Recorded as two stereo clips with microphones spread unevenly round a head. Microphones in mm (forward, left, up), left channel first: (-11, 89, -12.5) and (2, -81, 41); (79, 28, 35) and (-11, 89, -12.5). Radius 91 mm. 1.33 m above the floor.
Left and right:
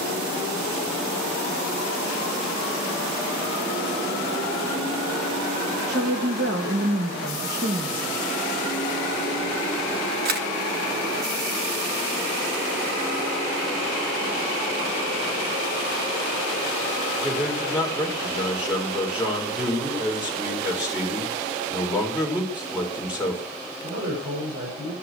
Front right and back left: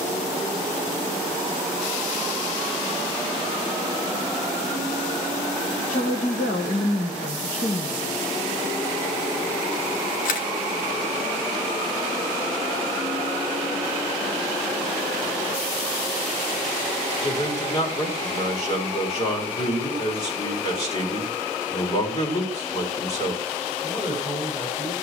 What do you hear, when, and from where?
5.9 s a woman speaking: 50° right, 1.2 m
10.2 s a camera shutter: 45° right, 1.1 m
17.2 s a man speaking: straight ahead, 4 m
23.8 s a man speaking: 90° right, 5 m